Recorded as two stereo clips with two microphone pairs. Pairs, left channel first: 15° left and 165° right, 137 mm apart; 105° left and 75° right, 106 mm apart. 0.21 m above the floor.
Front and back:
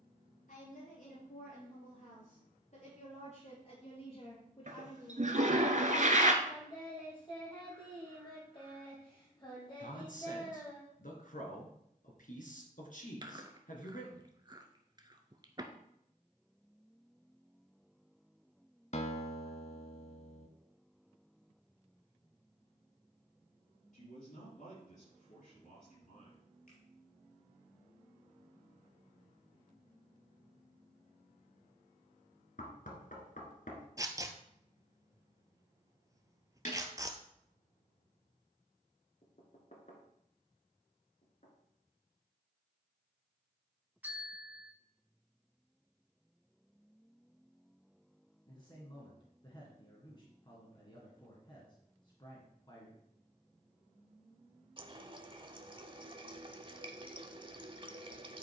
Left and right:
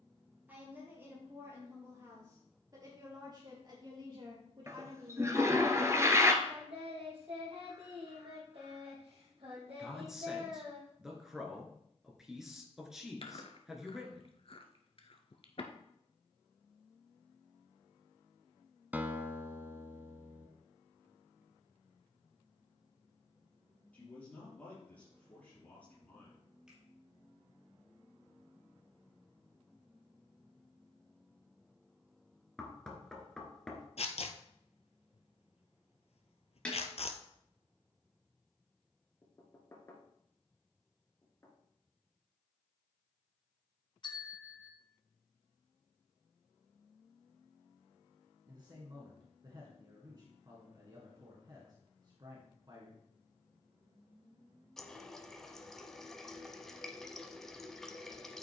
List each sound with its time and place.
0.5 s a woman speaking: straight ahead, 4.5 m; by 5.7 s 45° right, 4.5 m
4.7 s a toilet flushing: 135° right, 1.1 m
6.4 s singing: 45° right, 4.5 m
9.8 s a man speaking: 10° left, 2 m
13.2 s chewing: 135° left, 1.1 m
18.9 s a guitar: 5° right, 0.8 m
23.9 s a man speaking: 30° left, 5 m
26.7 s a finger snap: 10° left, 5 m
32.6 s knocking: 20° left, 1.8 m
34.0 s tearing paper: 130° left, 1.0 m
36.6 s a snare drum: 25° left, 4 m
39.2 s knocking: 45° left, 2 m
44.0 s a bell: 120° left, 1.6 m
48.5 s a man speaking: 35° right, 2 m
54.8 s a running tap: 170° right, 0.8 m